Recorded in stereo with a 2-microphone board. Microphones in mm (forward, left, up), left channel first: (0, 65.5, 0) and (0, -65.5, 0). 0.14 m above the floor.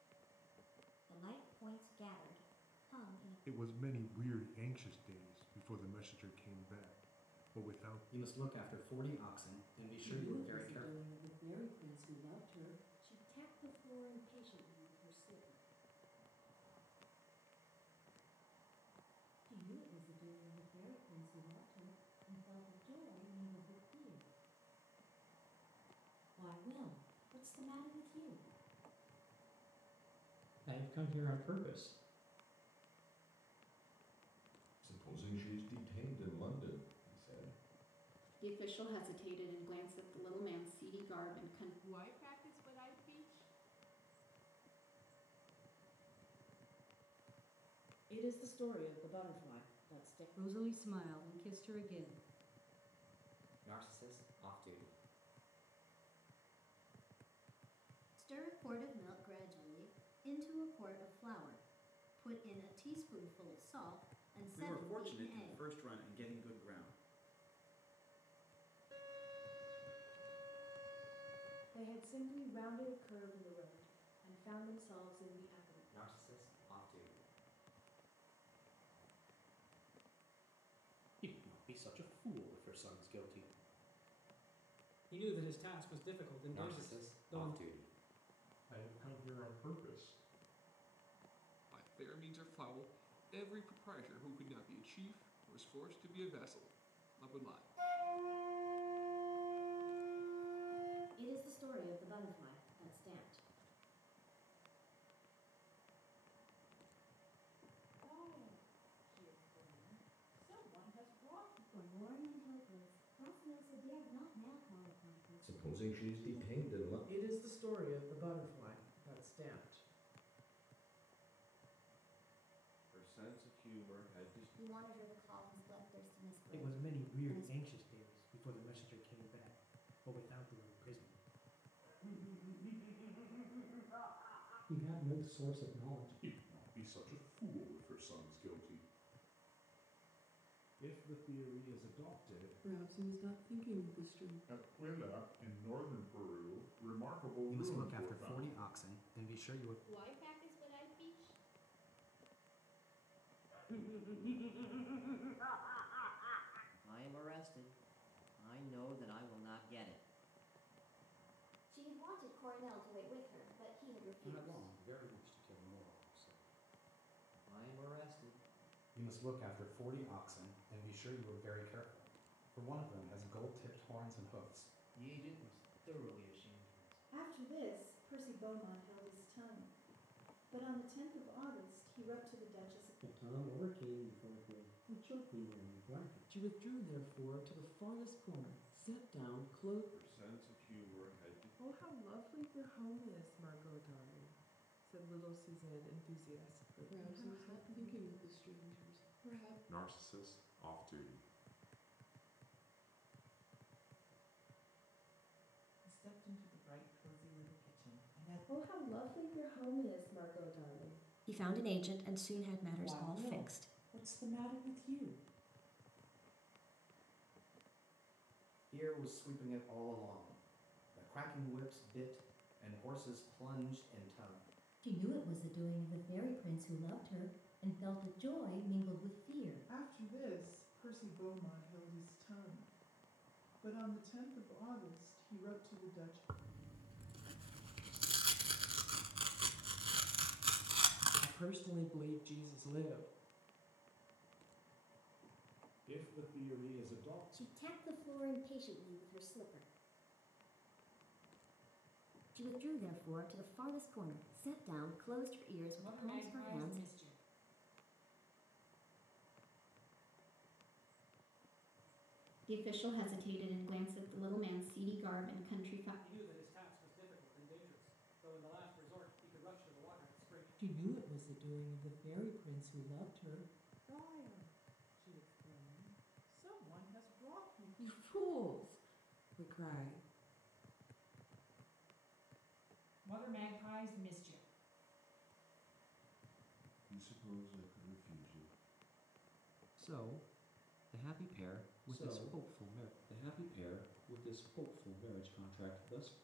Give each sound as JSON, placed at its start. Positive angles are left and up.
{"t": 1.1, "sound": "a woman speaking", "side_deg": 40, "distance_m": 1.6}
{"t": 3.5, "sound": "a man speaking", "side_deg": -5, "distance_m": 1.1}
{"t": 8.1, "sound": "a man speaking", "side_deg": 45, "distance_m": 1.8}
{"t": 10.0, "sound": "a woman speaking", "side_deg": -70, "distance_m": 4.5}
{"t": 13.0, "sound": "a woman speaking", "side_deg": 40, "distance_m": 2.5}
{"t": 19.5, "sound": "a woman speaking", "side_deg": -40, "distance_m": 2.5}
{"t": 26.4, "sound": "a woman speaking", "side_deg": -40, "distance_m": 4.5}
{"t": 30.7, "sound": "a man speaking", "side_deg": -40, "distance_m": 2.0}
{"t": 34.8, "sound": "a man speaking", "side_deg": 60, "distance_m": 4.0}
{"t": 38.4, "sound": "a woman speaking", "side_deg": 40, "distance_m": 2.0}
{"t": 41.8, "sound": "a woman speaking", "side_deg": 20, "distance_m": 1.6}
{"t": 48.1, "sound": "a woman speaking", "side_deg": 55, "distance_m": 2.0}
{"t": 50.4, "sound": "a woman speaking", "side_deg": -10, "distance_m": 1.1}
{"t": 53.6, "sound": "a man speaking", "side_deg": -50, "distance_m": 2.5}
{"t": 58.2, "sound": "a woman speaking", "side_deg": 0, "distance_m": 1.6}
{"t": 64.6, "sound": "a man speaking", "side_deg": 15, "distance_m": 2.0}
{"t": 68.9, "sound": "a violin", "side_deg": -30, "distance_m": 0.8}
{"t": 71.7, "sound": "a woman speaking", "side_deg": 30, "distance_m": 3.5}
{"t": 75.9, "sound": "a man speaking", "side_deg": 45, "distance_m": 4.0}
{"t": 81.2, "sound": "a man speaking", "side_deg": -55, "distance_m": 2.0}
{"t": 85.1, "sound": "a man speaking", "side_deg": 40, "distance_m": 1.9}
{"t": 86.5, "sound": "a man speaking", "side_deg": -65, "distance_m": 2.5}
{"t": 88.7, "sound": "a man speaking", "side_deg": 40, "distance_m": 6.5}
{"t": 91.7, "sound": "a man speaking", "side_deg": 0, "distance_m": 1.1}
{"t": 97.8, "sound": "a flute", "side_deg": -75, "distance_m": 1.1}
{"t": 101.2, "sound": "a woman speaking", "side_deg": -40, "distance_m": 1.9}
{"t": 108.0, "sound": "a woman speaking", "side_deg": 10, "distance_m": 5.0}
{"t": 111.7, "sound": "a woman speaking", "side_deg": 20, "distance_m": 5.5}
{"t": 115.4, "sound": "a man speaking", "side_deg": 30, "distance_m": 1.9}
{"t": 117.1, "sound": "a woman speaking", "side_deg": -25, "distance_m": 1.8}
{"t": 122.9, "sound": "a man speaking", "side_deg": 15, "distance_m": 6.5}
{"t": 124.6, "sound": "a woman speaking", "side_deg": -35, "distance_m": 1.7}
{"t": 126.5, "sound": "a man speaking", "side_deg": 35, "distance_m": 1.9}
{"t": 131.8, "sound": "laughter", "side_deg": 20, "distance_m": 6.5}
{"t": 134.7, "sound": "a man speaking", "side_deg": -35, "distance_m": 2.0}
{"t": 136.2, "sound": "a man speaking", "side_deg": -20, "distance_m": 4.5}
{"t": 140.8, "sound": "a man speaking", "side_deg": 35, "distance_m": 1.8}
{"t": 142.6, "sound": "a woman speaking", "side_deg": -15, "distance_m": 1.5}
{"t": 144.5, "sound": "a man speaking", "side_deg": -5, "distance_m": 4.5}
{"t": 147.5, "sound": "a man speaking", "side_deg": 25, "distance_m": 1.1}
{"t": 149.9, "sound": "a woman speaking", "side_deg": 60, "distance_m": 3.0}
{"t": 153.5, "sound": "laughter", "side_deg": 30, "distance_m": 1.3}
{"t": 156.7, "sound": "a man speaking", "side_deg": 20, "distance_m": 1.4}
{"t": 161.7, "sound": "a woman speaking", "side_deg": -20, "distance_m": 6.5}
{"t": 164.2, "sound": "a man speaking", "side_deg": -45, "distance_m": 2.5}
{"t": 167.3, "sound": "a man speaking", "side_deg": -35, "distance_m": 1.5}
{"t": 168.9, "sound": "a man speaking", "side_deg": -20, "distance_m": 3.5}
{"t": 174.9, "sound": "a man speaking", "side_deg": -5, "distance_m": 3.5}
{"t": 177.1, "sound": "a woman speaking", "side_deg": -60, "distance_m": 5.0}
{"t": 183.0, "sound": "a man speaking", "side_deg": -50, "distance_m": 1.7}
{"t": 186.3, "sound": "a woman speaking", "side_deg": 40, "distance_m": 1.7}
{"t": 189.9, "sound": "a man speaking", "side_deg": 10, "distance_m": 3.5}
{"t": 191.6, "sound": "a woman speaking", "side_deg": 0, "distance_m": 1.4}
{"t": 196.9, "sound": "a woman speaking", "side_deg": 10, "distance_m": 2.5}
{"t": 199.7, "sound": "a man speaking", "side_deg": 35, "distance_m": 1.5}
{"t": 205.8, "sound": "a woman speaking", "side_deg": 15, "distance_m": 5.0}
{"t": 208.5, "sound": "a woman speaking", "side_deg": 40, "distance_m": 3.0}
{"t": 211.3, "sound": "a woman speaking", "side_deg": 0, "distance_m": 1.0}
{"t": 212.8, "sound": "a woman speaking", "side_deg": -20, "distance_m": 3.0}
{"t": 218.7, "sound": "a man speaking", "side_deg": -5, "distance_m": 4.5}
{"t": 224.8, "sound": "a woman speaking", "side_deg": 30, "distance_m": 2.5}
{"t": 229.7, "sound": "a woman speaking", "side_deg": 35, "distance_m": 4.0}
{"t": 236.3, "sound": "tearing paper", "side_deg": -45, "distance_m": 0.5}
{"t": 241.2, "sound": "a woman speaking", "side_deg": -15, "distance_m": 1.5}
{"t": 245.9, "sound": "a man speaking", "side_deg": -55, "distance_m": 4.0}
{"t": 247.3, "sound": "a woman speaking", "side_deg": 30, "distance_m": 2.0}
{"t": 252.3, "sound": "a woman speaking", "side_deg": -15, "distance_m": 1.3}
{"t": 255.8, "sound": "a woman speaking", "side_deg": -55, "distance_m": 1.9}
{"t": 262.5, "sound": "a woman speaking", "side_deg": -55, "distance_m": 2.0}
{"t": 266.0, "sound": "a man speaking", "side_deg": -20, "distance_m": 5.0}
{"t": 270.6, "sound": "a woman speaking", "side_deg": -55, "distance_m": 2.0}
{"t": 273.9, "sound": "a woman speaking", "side_deg": -25, "distance_m": 1.7}
{"t": 277.8, "sound": "a woman speaking", "side_deg": 45, "distance_m": 1.4}
{"t": 283.1, "sound": "a woman speaking", "side_deg": -60, "distance_m": 3.0}
{"t": 286.9, "sound": "a man speaking", "side_deg": -25, "distance_m": 1.4}
{"t": 289.8, "sound": "a man speaking", "side_deg": -10, "distance_m": 1.1}
{"t": 291.9, "sound": "a man speaking", "side_deg": 45, "distance_m": 2.5}